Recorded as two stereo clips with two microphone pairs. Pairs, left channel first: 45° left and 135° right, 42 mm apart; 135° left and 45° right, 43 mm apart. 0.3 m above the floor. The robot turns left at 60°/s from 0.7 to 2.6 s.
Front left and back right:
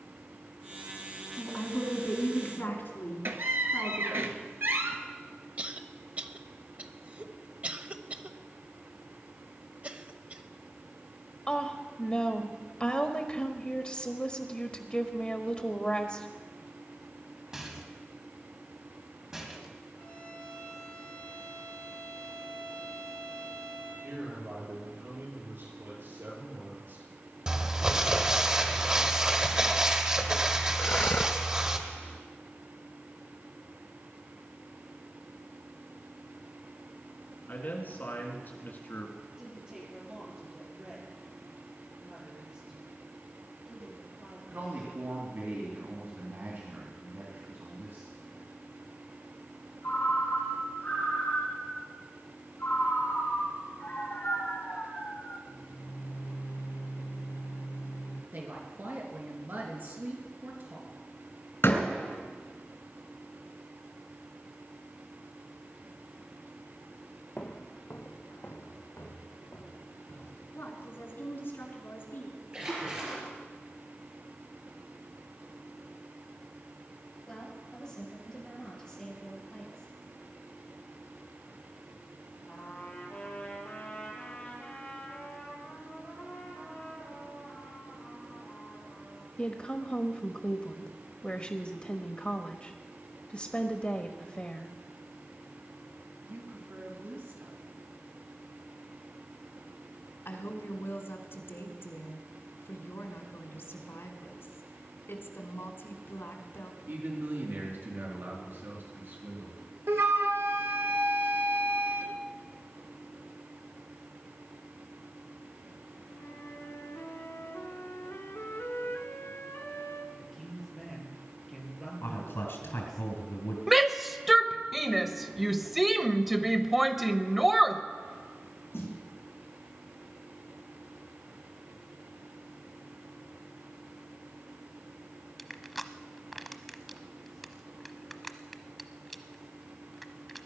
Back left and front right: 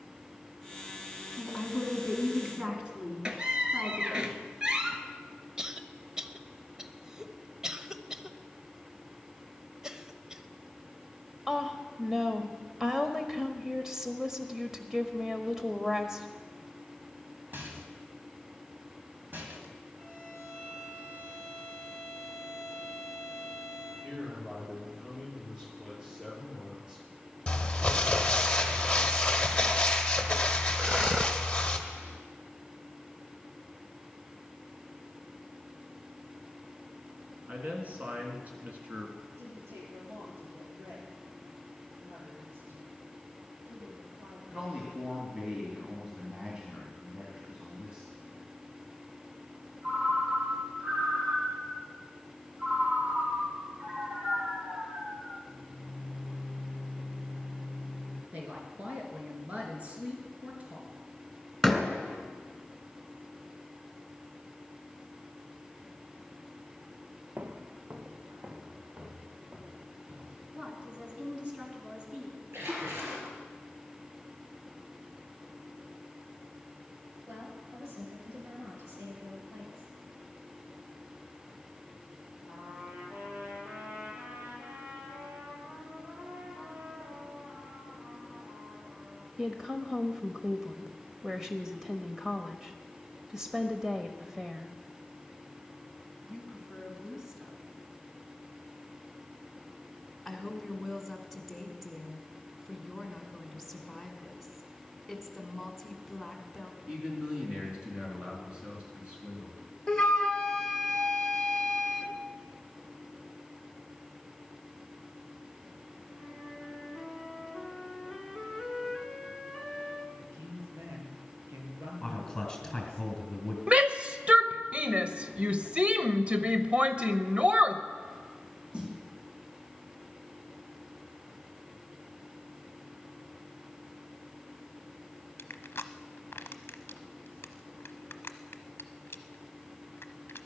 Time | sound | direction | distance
1.4 | a woman speaking | 95° left | 3 m
3.2 | a squeak | 115° right | 1.5 m
5.6 | a cough | 110° right | 1.0 m
11.5 | a woman speaking | 15° left | 1.5 m
17.5 | a rattle | 60° right | 2.5 m
20.0 | a violin | straight ahead | 7 m
24.0 | a man speaking | 120° right | 7.5 m
27.5 | crumpling | 175° left | 1.5 m
30.8 | breathing | 15° left | 0.6 m
37.5 | a man speaking | 5° left | 3.5 m
39.4 | a woman speaking | 65° right | 9.5 m
44.5 | a man speaking | 115° right | 3 m
49.8 | a ringtone | 5° left | 6.5 m
55.5 | a microwave | 65° left | 1.7 m
58.3 | a woman speaking | 100° right | 4 m
61.6 | a door slam | 45° left | 3 m
67.4 | footsteps | 5° right | 1.2 m
70.5 | a woman speaking | 20° left | 4 m
72.5 | a splash | 70° right | 5 m
77.3 | a woman speaking | 30° right | 7.5 m
82.5 | a trumpet | 15° right | 5.5 m
89.4 | a woman speaking | 20° left | 1.0 m
96.2 | a woman speaking | 125° right | 3 m
100.2 | a woman speaking | 45° left | 2.5 m
106.9 | a man speaking | 115° right | 4.5 m
109.9 | a flute | 150° right | 1.2 m
116.1 | a flute | 35° left | 1.9 m
120.2 | a man speaking | 45° right | 5 m
122.0 | a man speaking | 50° left | 2.5 m
123.7 | a shout | 50° right | 0.9 m
128.7 | a snare drum | 25° left | 2.5 m
135.4 | crushing | 130° left | 0.9 m